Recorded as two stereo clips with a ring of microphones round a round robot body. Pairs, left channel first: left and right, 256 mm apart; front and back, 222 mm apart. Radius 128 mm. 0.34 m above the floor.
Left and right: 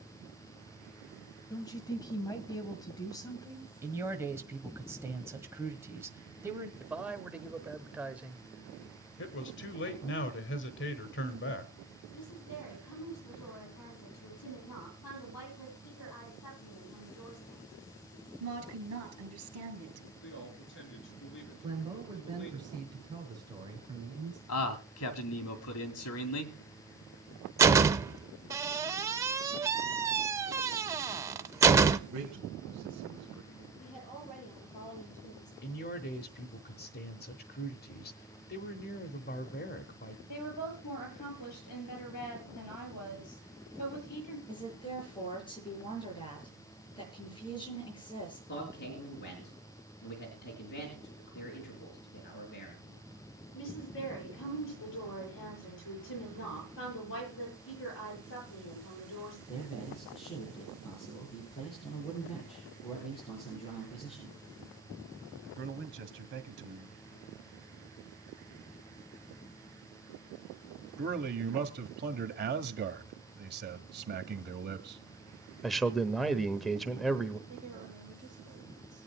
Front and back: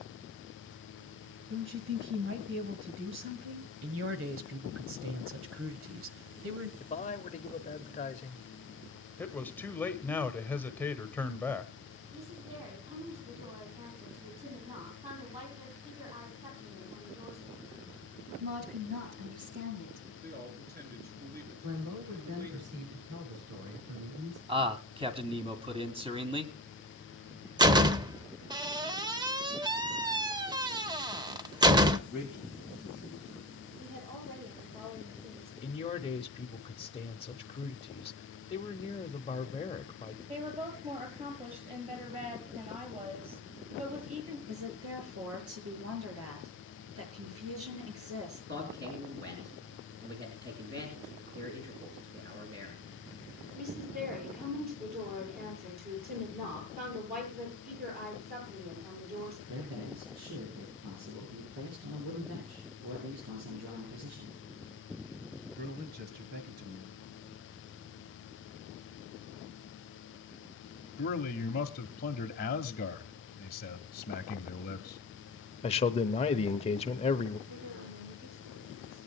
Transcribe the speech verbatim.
Don't you think he might be able to do something? In your days, people could stand such crudities. They were... If I were to give up advertising... It was too late now to hesitate or turn back. Missus Derry, coming to the door of answer to a timid knock, found a white-haired figure out acceptingly on the doorstep. Maud could not understand it. They all pretended to believe it. Flambeau would then proceed to tell the story through means... Ah, Captain Nemo put in serenely. Rachel. We had already had fallen feet. In your days, people could stand such crudities. They were nearer the barbaric by... They were both more accomplished and better read than I was. But with eager... Is it therefore to be wondered at that confusion exists? Fog came and went, and we had to take advantage of the clear intervals to get our bearings. Missus Derry, coming to the door in answer to a timid knock, found a white-lipped, eager-eyed suppliant on the doorstep. Their beds should, if possible, be placed on a wooden bench, or at least on some dry position. Colonel Winchester beckoned to me. Surely you must have plundered Asgard, they said, smacking their lips. I shall deny the engagement everywhere.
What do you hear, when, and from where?
1.5 s a woman speaking: 165° left, 2.5 m
3.8 s a man speaking: 170° right, 1.5 m
6.8 s a man speaking: 10° right, 1.1 m
9.2 s a man speaking: 80° left, 1.5 m
12.1 s a woman speaking: 120° left, 9.5 m
18.4 s a woman speaking: 125° right, 5.5 m
20.2 s a man speaking: 135° left, 5 m
21.6 s a man speaking: 165° right, 6.5 m
24.5 s a man speaking: 115° left, 2.5 m
27.6 s a door slam: 150° right, 0.6 m
32.1 s a man speaking: 95° right, 2 m
33.8 s a woman speaking: 155° left, 8.5 m
35.6 s a man speaking: 55° left, 1.1 m
40.3 s a woman speaking: 120° left, 6.5 m
44.5 s a woman speaking: 160° left, 6 m
48.5 s a man speaking: 140° left, 5 m
53.5 s a woman speaking: 135° left, 9 m
59.5 s a man speaking: 160° left, 7.5 m
65.6 s a man speaking: 130° right, 1.7 m
71.0 s a man speaking: 45° right, 1.5 m
75.6 s a man speaking: straight ahead, 1.0 m
77.5 s a woman speaking: 155° right, 7 m